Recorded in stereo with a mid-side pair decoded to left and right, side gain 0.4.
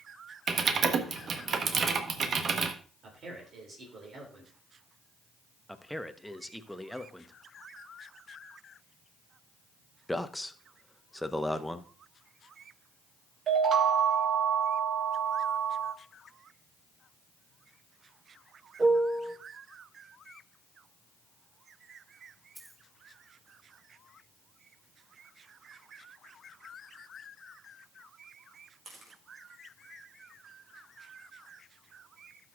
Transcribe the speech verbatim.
A parrot is equally eloquent. A parrot is equally eloquent. Shucks, said the loud one.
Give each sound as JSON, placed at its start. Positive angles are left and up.
{"t": 0.5, "sound": "typing on a keyboard", "azimuth_deg": -55, "distance_m": 1.2}
{"t": 3.0, "sound": "a man speaking", "azimuth_deg": -60, "distance_m": 3.0}
{"t": 5.7, "sound": "a man speaking", "azimuth_deg": 5, "distance_m": 0.9}
{"t": 10.1, "sound": "a man speaking", "azimuth_deg": 5, "distance_m": 0.8}
{"t": 13.5, "sound": "a chime", "azimuth_deg": -60, "distance_m": 1.0}
{"t": 18.8, "sound": "a piano", "azimuth_deg": -35, "distance_m": 5.0}
{"t": 22.6, "sound": "a dropped coin", "azimuth_deg": -5, "distance_m": 5.0}
{"t": 28.9, "sound": "footsteps", "azimuth_deg": -55, "distance_m": 4.0}